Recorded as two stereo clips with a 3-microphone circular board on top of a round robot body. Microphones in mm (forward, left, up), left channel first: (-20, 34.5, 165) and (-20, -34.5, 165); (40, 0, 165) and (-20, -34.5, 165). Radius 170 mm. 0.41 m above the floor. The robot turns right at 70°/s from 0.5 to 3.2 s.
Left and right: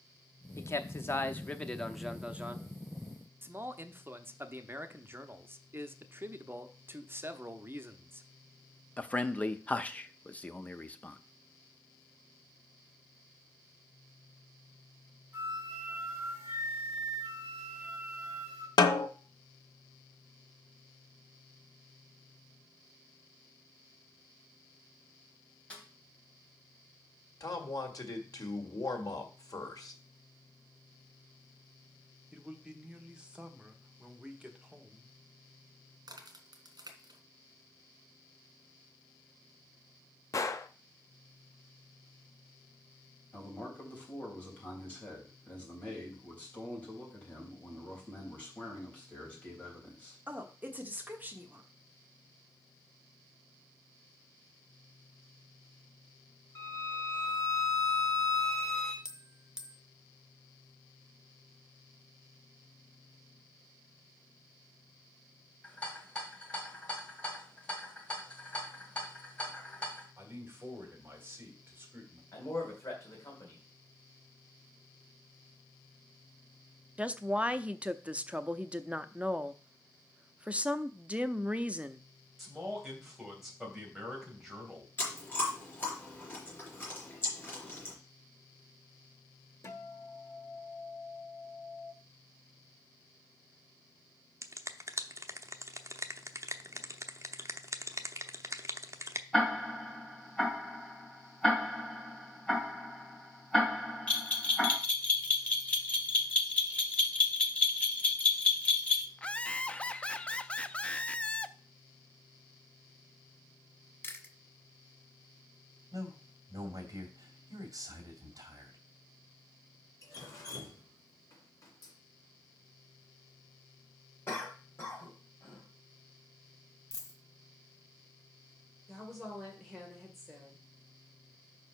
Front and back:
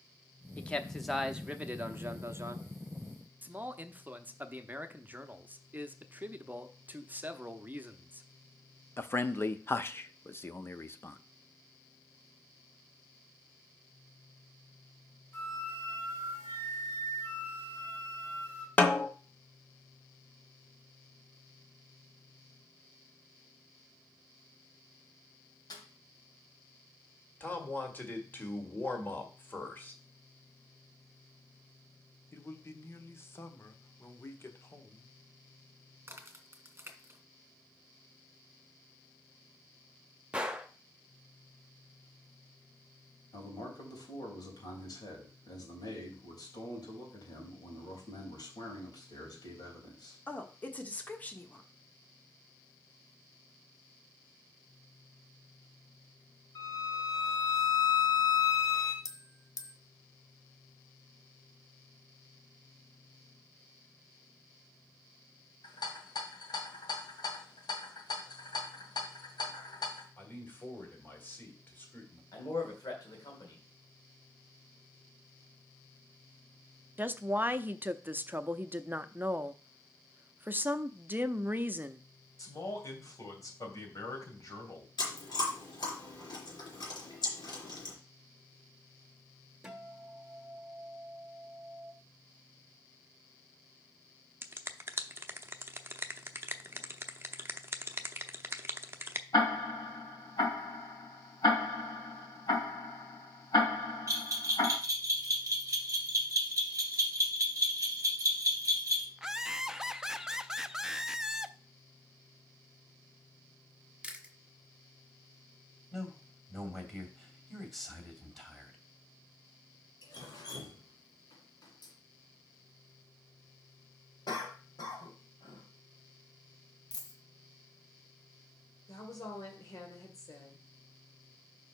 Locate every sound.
0.6 s a man speaking: 80° left, 1.0 m; by 2.7 s 130° right, 1.0 m
3.4 s a man speaking: 110° right, 1.0 m
9.0 s a man speaking: 40° left, 0.9 m
15.3 s a flute: 25° right, 2.5 m
18.8 s a snare drum: 95° left, 0.8 m
25.7 s a snare drum: 15° left, 3.5 m
27.4 s a man speaking: 90° left, 1.9 m
32.3 s a man speaking: 15° right, 1.5 m
36.1 s a crack: 95° right, 1.9 m
40.3 s a gunshot: 135° left, 0.5 m
43.3 s a man speaking: 20° left, 4 m
50.3 s a woman speaking: 30° right, 1.6 m
56.5 s a violin: 50° left, 1.9 m
59.0 s a bell: 10° right, 0.8 m
65.6 s a rattle: 15° left, 1.5 m
70.2 s a man speaking: 30° right, 3 m
72.3 s a man speaking: 50° left, 2.5 m
77.0 s a woman speaking: 140° right, 0.8 m
82.4 s a man speaking: 5° right, 2.5 m
85.0 s chewing: 30° left, 3.5 m
89.6 s a guitar: 130° left, 1.5 m
94.4 s a finger snap: 110° right, 0.9 m
99.3 s ticking: 5° left, 3 m
104.1 s a bell: 160° left, 0.6 m
109.2 s laughter: 135° left, 0.7 m
114.0 s chewing: 135° left, 1.8 m
115.9 s a man speaking: 60° right, 2.5 m
120.0 s dripping: 50° left, 2 m
124.3 s a cough: 35° left, 3.5 m
126.9 s a dropped coin: 45° left, 1.7 m
128.9 s a woman speaking: straight ahead, 1.8 m